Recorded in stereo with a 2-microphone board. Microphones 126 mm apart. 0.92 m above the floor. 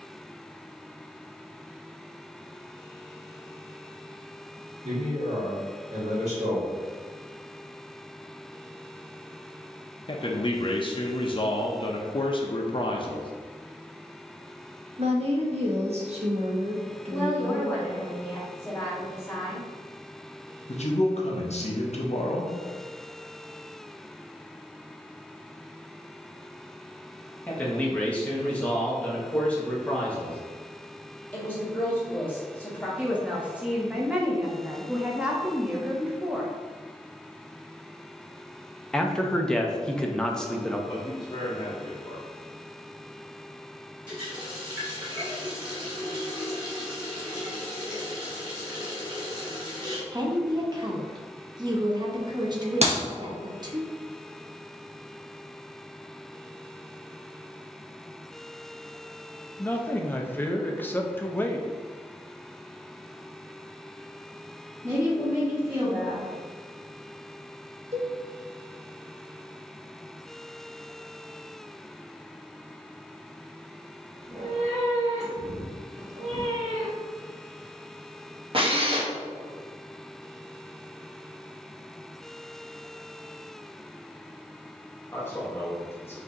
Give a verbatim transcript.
Ini uh, and let us go. Captain Libre soon resolved on a course of reprisal. Planning appeals, she murmured, Will your drinking. wonderful aunt Sarati decide? But you will come and see him tomorrow? Captain Libre soon resolved on a course of reprisal. It was the girl's voice, Satrati. She was now seen by many young men who had not been near her before. After her death, he could not sleep at all. But he was very happy at work. Can you be a coward? You who have had the courage to witness the death of two... Nothing, I fear, except to wait. Maybe it will make you feel better. I saw no one.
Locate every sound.
4.8 s a man speaking: 75° right (ahead or behind), 1.6 m
10.1 s a man speaking: 40° left (ahead or behind), 0.5 m
15.0 s a woman speaking: 55° right (ahead or behind), 1.0 m
17.1 s a woman speaking: 20° left (ahead or behind), 1.9 m
20.7 s a man speaking: 60° left (ahead or behind), 0.9 m
27.5 s a man speaking: 10° left (ahead or behind), 1.1 m
31.3 s a woman speaking: 15° left (ahead or behind), 1.8 m
33.0 s a woman speaking: 10° right (ahead or behind), 0.6 m
38.9 s a man speaking: 5° left (ahead or behind), 0.6 m
40.9 s a man speaking: 30° left (ahead or behind), 0.9 m
44.1 s a running tap: 40° right (ahead or behind), 2.0 m
50.1 s a woman speaking: 35° right (ahead or behind), 0.8 m
52.8 s a clap: 60° right (ahead or behind), 1.1 m
59.6 s a man speaking: 15° left (ahead or behind), 0.5 m
64.8 s a woman speaking: 15° right (ahead or behind), 1.2 m
67.9 s a cowbell: 55° right (ahead or behind), 0.5 m
74.2 s a cat meowing: 65° right (ahead or behind), 1.4 m
78.5 s a drill: 50° right (ahead or behind), 1.0 m
85.1 s a man speaking: 20° left (ahead or behind), 1.5 m